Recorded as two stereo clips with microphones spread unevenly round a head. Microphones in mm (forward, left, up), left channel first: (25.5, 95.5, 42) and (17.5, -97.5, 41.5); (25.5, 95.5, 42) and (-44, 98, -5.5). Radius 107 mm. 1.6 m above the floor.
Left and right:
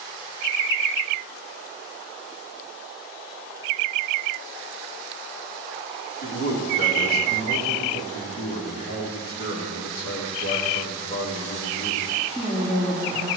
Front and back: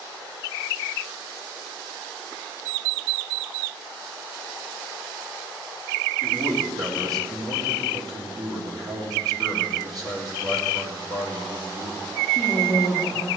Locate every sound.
6.2 s a man speaking: 140° left, 3.5 m
12.3 s a woman speaking: 160° left, 3.5 m